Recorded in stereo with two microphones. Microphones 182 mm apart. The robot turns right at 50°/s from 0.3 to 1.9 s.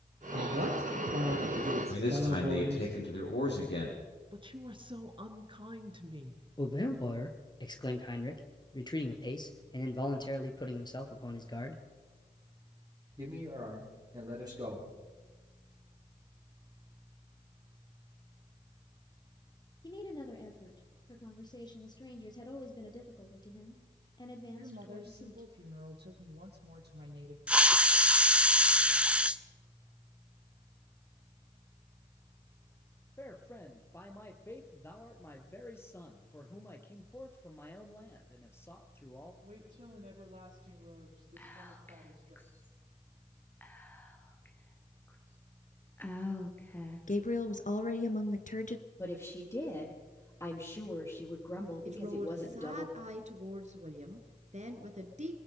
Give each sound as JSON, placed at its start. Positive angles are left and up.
{"t": 0.3, "sound": "a woman speaking", "azimuth_deg": -115, "distance_m": 3.5}
{"t": 1.9, "sound": "a man speaking", "side_deg": 75, "distance_m": 5.5}
{"t": 4.3, "sound": "a woman speaking", "side_deg": -30, "distance_m": 1.9}
{"t": 6.6, "sound": "a man speaking", "side_deg": 25, "distance_m": 2.5}
{"t": 13.2, "sound": "a man speaking", "side_deg": -20, "distance_m": 7.0}
{"t": 19.8, "sound": "a woman speaking", "side_deg": 25, "distance_m": 3.5}
{"t": 24.6, "sound": "a woman speaking", "side_deg": -70, "distance_m": 4.0}
{"t": 27.5, "sound": "a hiss", "side_deg": -5, "distance_m": 0.6}
{"t": 33.2, "sound": "a man speaking", "side_deg": 15, "distance_m": 2.5}
{"t": 39.4, "sound": "a woman speaking", "side_deg": -45, "distance_m": 7.5}
{"t": 41.4, "sound": "whispering", "side_deg": 10, "distance_m": 2.5}
{"t": 47.1, "sound": "a woman speaking", "side_deg": 45, "distance_m": 1.5}
{"t": 49.0, "sound": "a woman speaking", "side_deg": 20, "distance_m": 4.0}
{"t": 51.9, "sound": "a woman speaking", "side_deg": -40, "distance_m": 2.0}